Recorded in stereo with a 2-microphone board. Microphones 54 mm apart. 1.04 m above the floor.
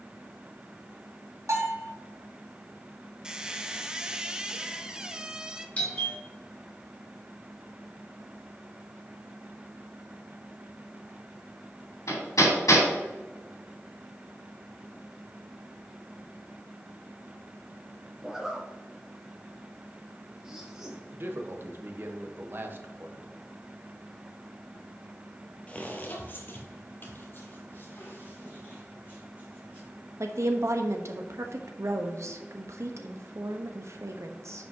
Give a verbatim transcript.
Difficulties begin with the last quarter. Like the embodiment of a perfect rose, complete in form and fragrance.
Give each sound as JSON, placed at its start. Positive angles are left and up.
{"t": 1.5, "sound": "a bell", "side_deg": -70, "distance_m": 2.5}
{"t": 3.2, "sound": "a squeak", "side_deg": -15, "distance_m": 0.5}
{"t": 5.8, "sound": "a doorbell", "side_deg": 25, "distance_m": 2.5}
{"t": 12.1, "sound": "hammering", "side_deg": 75, "distance_m": 3.5}
{"t": 18.2, "sound": "a zipper", "side_deg": -10, "distance_m": 1.2}
{"t": 21.1, "sound": "a man speaking", "side_deg": -40, "distance_m": 1.0}
{"t": 25.7, "sound": "footsteps", "side_deg": 25, "distance_m": 1.1}
{"t": 30.2, "sound": "a woman speaking", "side_deg": -60, "distance_m": 1.0}